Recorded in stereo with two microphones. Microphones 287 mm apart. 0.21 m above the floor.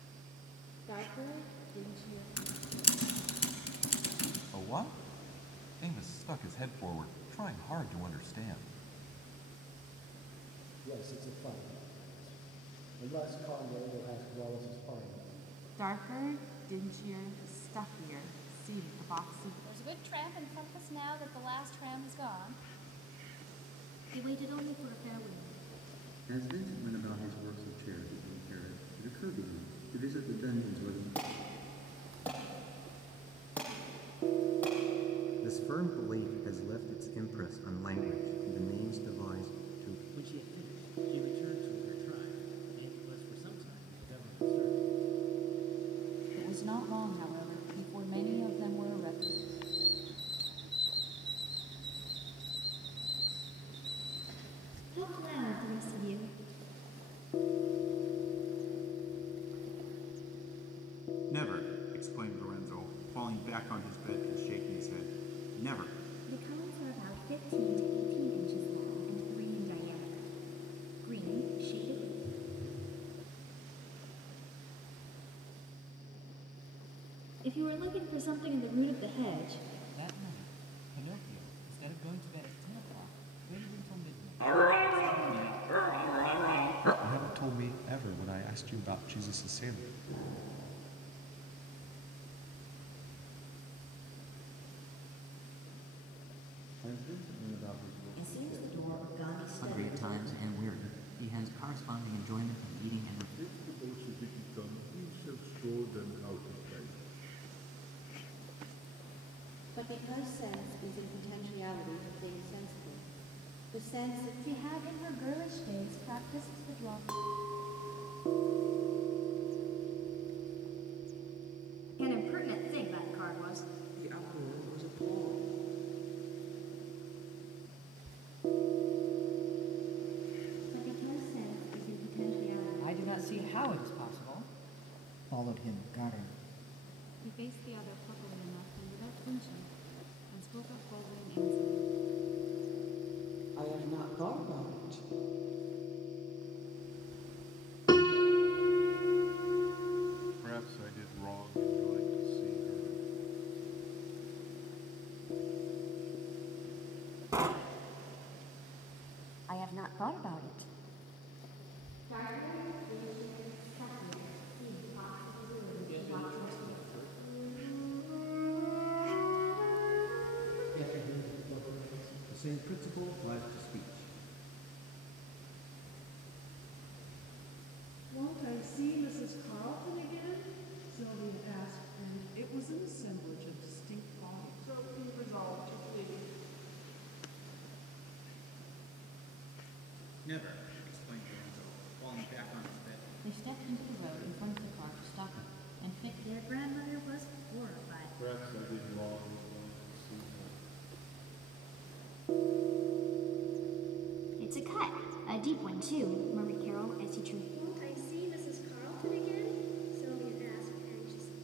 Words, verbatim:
A what? Amos stuck his head forward, trying hard to understand. Yes, it's a fun one. Unless Conway will have Wallace's party. Darker, dingier, stuffier, seated the box of... There's a good tramp in front of us now that the last tram is gone. He waited only for a fair wind. As Vincent went about his works of charity in Carrot, it occurred to him to visit the dungeons where the... This firm belief has left its impress on language and the names devised to... When she had finished, she returned to her tribe, and was for some time the government servant. It was not long, however, before many of them were arrested. How glad the rest of you. Never, exclaimed Lorenzo, falling back on his bed and shaking his head. Never. The cones are about fifteen to eighteen inches long and three in diameter. Green, shaded. If you were looking for something in the root of the hedge... That night, Pinocchio, instead of going to bed at ten o'clock, waited until midnight. You haven't told me ever when I asked you about Jesus' sailor. It seems the door of Gandhi's study. Hungry at times and weary, he has corresponding enjoyment of eating and... If the Bolsheviki come, we shall show them how to fight. But because sense is in potentiality to things sensible, the sense that she had in her girlish days practiced the drop. An impertinent thing that card was. The uproar was appalling. But because sense is in potentiality. I do not see how it is possible. Followed him, got him. He faced the other properly enough and without flinching, and spoke up boldly and easily. I have not thought about it. Perhaps I did wrong in going to see her. I have not thought about it. The same principle applies to speech. Won't I see Missus Carlton again? Sylvia asked, and it was an assemblage of distinct bodies, so we resolved to flee. Never, explained Lorenzo, falling back on his bed. They stepped into the road in front of the car to stop it, and picked their grandmother was horrified. Perhaps I did wrong. It's a cut, a deep one too, murmured Carol as he drew. Won't I see Missus Carlton again? Sylvia asked,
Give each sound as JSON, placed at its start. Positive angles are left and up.
{"t": 0.9, "sound": "a woman speaking", "side_deg": 15, "distance_m": 4.0}
{"t": 2.4, "sound": "typing on a keyboard", "side_deg": 55, "distance_m": 1.9}
{"t": 4.5, "sound": "a man speaking", "side_deg": 10, "distance_m": 1.1}
{"t": 10.8, "sound": "a man speaking", "side_deg": 15, "distance_m": 6.5}
{"t": 15.8, "sound": "a woman speaking", "side_deg": -10, "distance_m": 1.5}
{"t": 19.6, "sound": "a woman speaking", "side_deg": -20, "distance_m": 1.0}
{"t": 24.1, "sound": "a woman speaking", "side_deg": -50, "distance_m": 1.7}
{"t": 26.3, "sound": "a man speaking", "side_deg": -40, "distance_m": 3.0}
{"t": 31.1, "sound": "an alarm", "side_deg": 5, "distance_m": 7.0}
{"t": 35.4, "sound": "a man speaking", "side_deg": 10, "distance_m": 2.0}
{"t": 40.1, "sound": "a man speaking", "side_deg": -15, "distance_m": 3.0}
{"t": 46.4, "sound": "a woman speaking", "side_deg": -15, "distance_m": 1.7}
{"t": 49.2, "sound": "a squeak", "side_deg": -40, "distance_m": 0.6}
{"t": 54.9, "sound": "a woman speaking", "side_deg": -30, "distance_m": 5.0}
{"t": 61.3, "sound": "a man speaking", "side_deg": 10, "distance_m": 1.6}
{"t": 66.3, "sound": "a woman speaking", "side_deg": -35, "distance_m": 3.0}
{"t": 72.2, "sound": "a phone buzzing", "side_deg": 5, "distance_m": 3.0}
{"t": 77.4, "sound": "a woman speaking", "side_deg": -20, "distance_m": 2.5}
{"t": 80.0, "sound": "a man speaking", "side_deg": -25, "distance_m": 1.0}
{"t": 84.4, "sound": "a dog barking", "side_deg": 60, "distance_m": 1.6}
{"t": 87.0, "sound": "a man speaking", "side_deg": -35, "distance_m": 1.1}
{"t": 90.1, "sound": "an explosion", "side_deg": 55, "distance_m": 7.0}
{"t": 96.8, "sound": "a man speaking", "side_deg": 10, "distance_m": 4.0}
{"t": 98.2, "sound": "a woman speaking", "side_deg": 50, "distance_m": 5.5}
{"t": 99.6, "sound": "a man speaking", "side_deg": -10, "distance_m": 2.0}
{"t": 103.4, "sound": "a man speaking", "side_deg": -10, "distance_m": 2.5}
{"t": 109.8, "sound": "a woman speaking", "side_deg": 15, "distance_m": 5.0}
{"t": 114.4, "sound": "a woman speaking", "side_deg": -10, "distance_m": 1.6}
{"t": 117.1, "sound": "a clink", "side_deg": -5, "distance_m": 0.7}
{"t": 122.0, "sound": "a woman speaking", "side_deg": 55, "distance_m": 2.0}
{"t": 124.0, "sound": "a woman speaking", "side_deg": -40, "distance_m": 3.0}
{"t": 130.7, "sound": "a woman speaking", "side_deg": 35, "distance_m": 2.0}
{"t": 132.8, "sound": "a man speaking", "side_deg": 25, "distance_m": 1.1}
{"t": 135.3, "sound": "a man speaking", "side_deg": 30, "distance_m": 1.1}
{"t": 137.2, "sound": "a woman speaking", "side_deg": 20, "distance_m": 2.0}
{"t": 143.6, "sound": "a woman speaking", "side_deg": 0, "distance_m": 6.0}
{"t": 147.9, "sound": "a piano", "side_deg": 15, "distance_m": 0.9}
{"t": 150.4, "sound": "a man speaking", "side_deg": 5, "distance_m": 1.1}
{"t": 157.3, "sound": "knocking", "side_deg": -10, "distance_m": 1.1}
{"t": 159.5, "sound": "a woman speaking", "side_deg": 5, "distance_m": 1.1}
{"t": 162.1, "sound": "a woman speaking", "side_deg": 75, "distance_m": 7.0}
{"t": 165.9, "sound": "a man speaking", "side_deg": 70, "distance_m": 4.5}
{"t": 167.2, "sound": "a flute", "side_deg": 80, "distance_m": 5.5}
{"t": 170.7, "sound": "a man speaking", "side_deg": 70, "distance_m": 5.5}
{"t": 172.3, "sound": "a man speaking", "side_deg": 35, "distance_m": 1.8}
{"t": 178.1, "sound": "a woman speaking", "side_deg": 60, "distance_m": 3.0}
{"t": 182.3, "sound": "a woman speaking", "side_deg": 70, "distance_m": 3.5}
{"t": 184.6, "sound": "a woman speaking", "side_deg": 70, "distance_m": 6.0}
{"t": 190.2, "sound": "a man speaking", "side_deg": 40, "distance_m": 4.0}
{"t": 193.2, "sound": "a woman speaking", "side_deg": -20, "distance_m": 1.9}
{"t": 196.2, "sound": "a woman speaking", "side_deg": -45, "distance_m": 2.5}
{"t": 198.2, "sound": "a man speaking", "side_deg": 25, "distance_m": 4.5}
{"t": 204.4, "sound": "a woman speaking", "side_deg": -5, "distance_m": 2.0}
{"t": 207.5, "sound": "a woman speaking", "side_deg": -35, "distance_m": 4.0}